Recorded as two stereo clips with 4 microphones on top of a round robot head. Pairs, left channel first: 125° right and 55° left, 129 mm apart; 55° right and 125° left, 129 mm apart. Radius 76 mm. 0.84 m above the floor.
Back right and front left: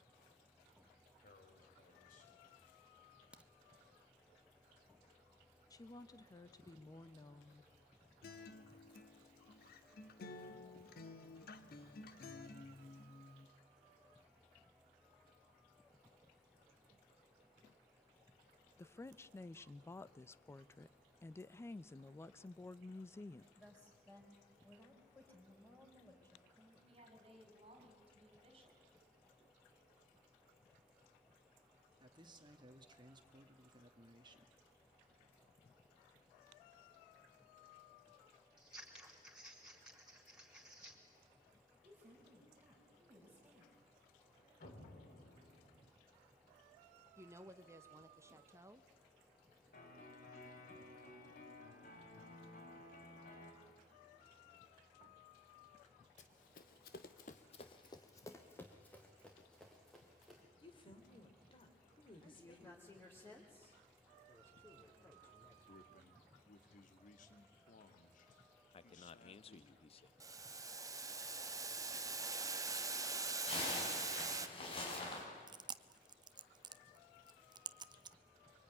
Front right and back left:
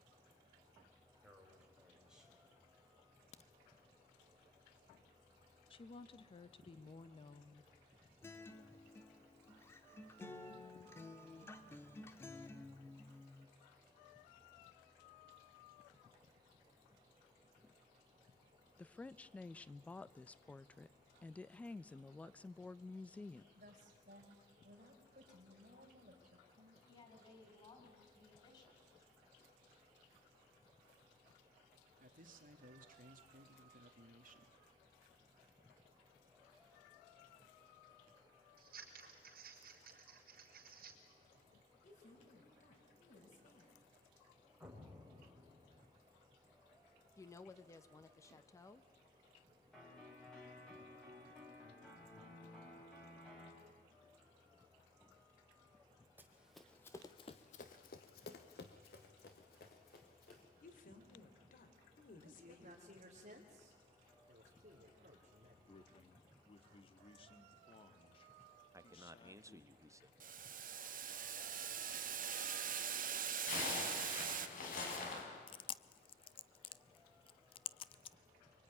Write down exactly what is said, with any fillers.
She wanted her to be more known. The French nation bought this portrait, and it hangs in the Luxembourg Museum. At this sight, I was transported with admiration. You know whether there's one at the chateau? You filmed her at the dock. You've not seen her since? Griffin, with his recent plunge. I cannot answer you, Lisa.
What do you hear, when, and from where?
1.2 s a man speaking: 150° right, 5 m
3.3 s a crack: 25° right, 1.0 m
5.7 s a woman speaking: 75° right, 1.0 m
8.2 s a guitar: 125° right, 1.4 m
18.8 s a woman speaking: 115° right, 0.7 m
23.6 s a woman speaking: 155° left, 4.5 m
26.9 s a woman speaking: 5° left, 5 m
32.0 s a man speaking: 110° left, 1.2 m
38.6 s scissors: 140° left, 4 m
41.8 s a woman speaking: 25° right, 7 m
44.6 s an explosion: 150° right, 4 m
47.2 s a woman speaking: 5° right, 1.1 m
49.7 s a piano: 140° right, 6.5 m
56.2 s running footsteps: 160° right, 1.7 m; by 60.4 s 35° right, 4.5 m
60.6 s a woman speaking: 75° right, 3 m
62.2 s a man speaking: 160° left, 3.5 m
65.7 s a man speaking: 100° right, 1.8 m
68.7 s a man speaking: 170° right, 0.9 m
70.2 s boiling: 120° left, 1.1 m
73.5 s a zipper: 75° right, 6 m
75.5 s chewing: 5° right, 0.7 m